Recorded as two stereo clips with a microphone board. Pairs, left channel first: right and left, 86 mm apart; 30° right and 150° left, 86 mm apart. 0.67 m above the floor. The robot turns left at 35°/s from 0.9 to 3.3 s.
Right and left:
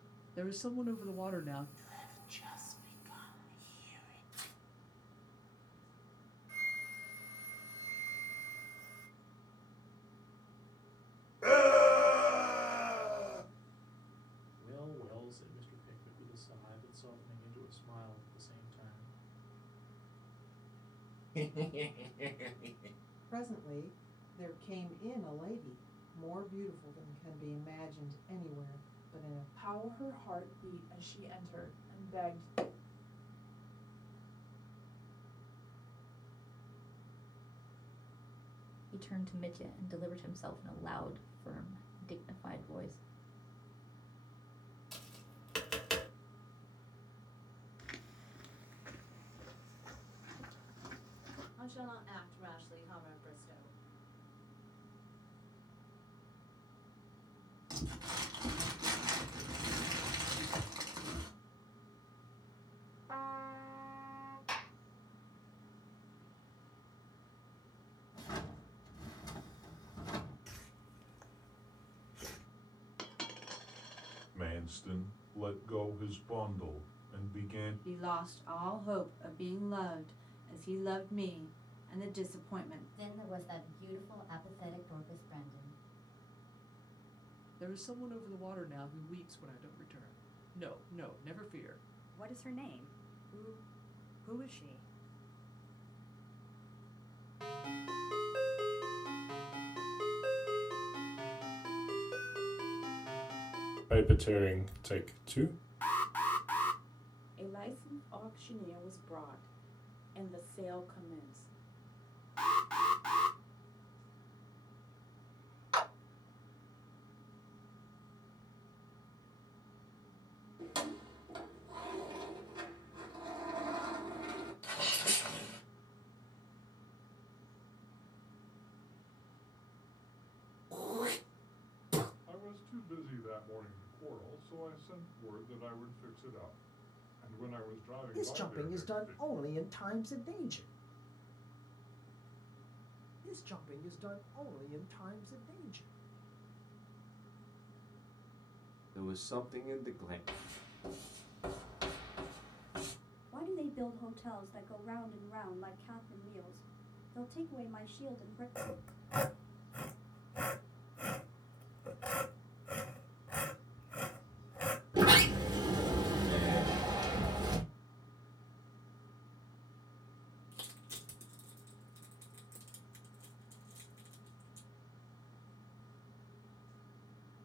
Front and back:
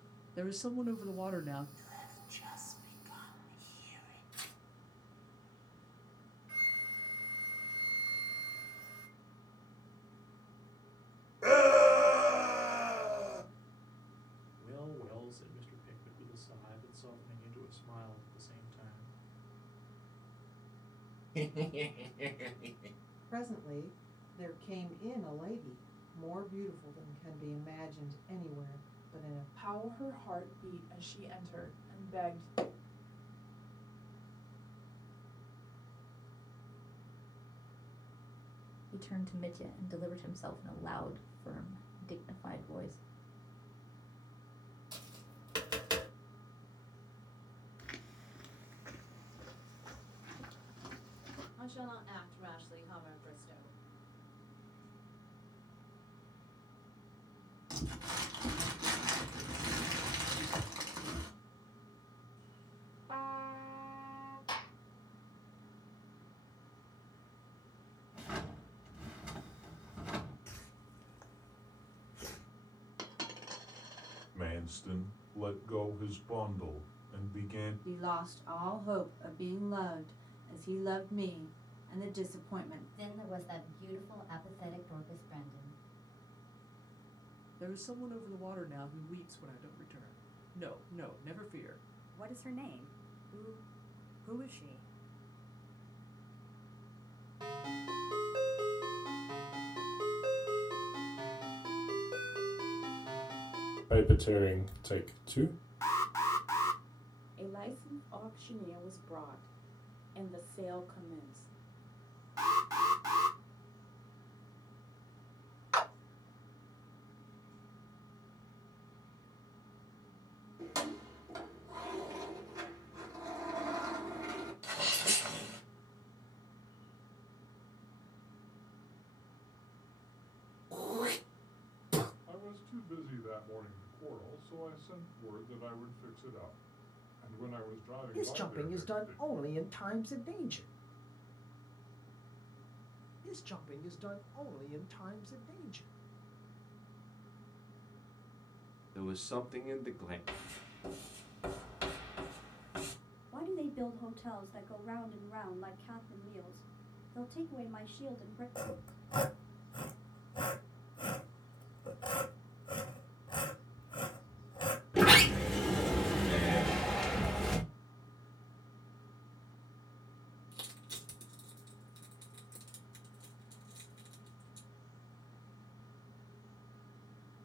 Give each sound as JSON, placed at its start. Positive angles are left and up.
{"t": 0.4, "sound": "a woman speaking", "azimuth_deg": -135, "distance_m": 0.5}
{"t": 1.8, "sound": "whispering", "azimuth_deg": 180, "distance_m": 0.8}
{"t": 4.3, "sound": "tearing paper", "azimuth_deg": 135, "distance_m": 1.9}
{"t": 6.5, "sound": "a flute", "azimuth_deg": 80, "distance_m": 1.2}
{"t": 11.4, "sound": "a shout", "azimuth_deg": -160, "distance_m": 1.3}
{"t": 14.6, "sound": "a man speaking", "azimuth_deg": 90, "distance_m": 1.9}
{"t": 21.4, "sound": "laughter", "azimuth_deg": -125, "distance_m": 0.7}
{"t": 23.3, "sound": "a woman speaking", "azimuth_deg": -145, "distance_m": 1.0}
{"t": 29.6, "sound": "a woman speaking", "azimuth_deg": 125, "distance_m": 2.0}
{"t": 32.6, "sound": "hammering", "azimuth_deg": -20, "distance_m": 0.7}
{"t": 38.9, "sound": "a woman speaking", "azimuth_deg": -25, "distance_m": 1.0}
{"t": 44.9, "sound": "tapping", "azimuth_deg": -175, "distance_m": 1.0}
{"t": 47.8, "sound": "footsteps", "azimuth_deg": -35, "distance_m": 0.6}
{"t": 51.6, "sound": "a woman speaking", "azimuth_deg": 155, "distance_m": 1.5}
{"t": 57.7, "sound": "crumpling", "azimuth_deg": 120, "distance_m": 1.0}
{"t": 63.1, "sound": "a trumpet", "azimuth_deg": 145, "distance_m": 0.8}
{"t": 64.5, "sound": "a gunshot", "azimuth_deg": -10, "distance_m": 0.7}
{"t": 68.1, "sound": "a drawer", "azimuth_deg": -130, "distance_m": 0.8}
{"t": 70.5, "sound": "a whoosh", "azimuth_deg": -5, "distance_m": 0.8}
{"t": 73.0, "sound": "a dropped coin", "azimuth_deg": -170, "distance_m": 0.8}
{"t": 74.3, "sound": "a man speaking", "azimuth_deg": 160, "distance_m": 1.7}
{"t": 77.8, "sound": "a woman speaking", "azimuth_deg": 170, "distance_m": 1.1}
{"t": 83.0, "sound": "a woman speaking", "azimuth_deg": 115, "distance_m": 2.0}
{"t": 87.6, "sound": "a woman speaking", "azimuth_deg": 160, "distance_m": 0.7}
{"t": 92.1, "sound": "a woman speaking", "azimuth_deg": -165, "distance_m": 0.6}
{"t": 97.4, "sound": "a ringtone", "azimuth_deg": 175, "distance_m": 1.2}
{"t": 103.9, "sound": "tearing paper", "azimuth_deg": -5, "distance_m": 0.6}
{"t": 105.8, "sound": "an alarm", "azimuth_deg": -40, "distance_m": 0.5}
{"t": 107.4, "sound": "a woman speaking", "azimuth_deg": 170, "distance_m": 1.3}
{"t": 112.4, "sound": "an alarm", "azimuth_deg": -170, "distance_m": 1.0}
{"t": 115.7, "sound": "a clap", "azimuth_deg": 90, "distance_m": 1.9}
{"t": 120.6, "sound": "keys jangling", "azimuth_deg": 105, "distance_m": 0.8}
{"t": 124.6, "sound": "a sneeze", "azimuth_deg": -155, "distance_m": 1.2}
{"t": 130.7, "sound": "throat clearing", "azimuth_deg": 120, "distance_m": 1.1}
{"t": 132.3, "sound": "a man speaking", "azimuth_deg": 165, "distance_m": 1.3}
{"t": 138.1, "sound": "a man speaking", "azimuth_deg": -90, "distance_m": 0.7}
{"t": 143.2, "sound": "a man speaking", "azimuth_deg": 45, "distance_m": 0.6}
{"t": 148.9, "sound": "a man speaking", "azimuth_deg": 70, "distance_m": 0.7}
{"t": 150.3, "sound": "writing", "azimuth_deg": 95, "distance_m": 1.6}
{"t": 153.3, "sound": "a woman speaking", "azimuth_deg": -70, "distance_m": 0.9}
{"t": 158.6, "sound": "sawing", "azimuth_deg": -15, "distance_m": 0.7}
{"t": 164.9, "sound": "a sliding door", "azimuth_deg": 55, "distance_m": 0.5}
{"t": 170.5, "sound": "crushing", "azimuth_deg": 135, "distance_m": 1.4}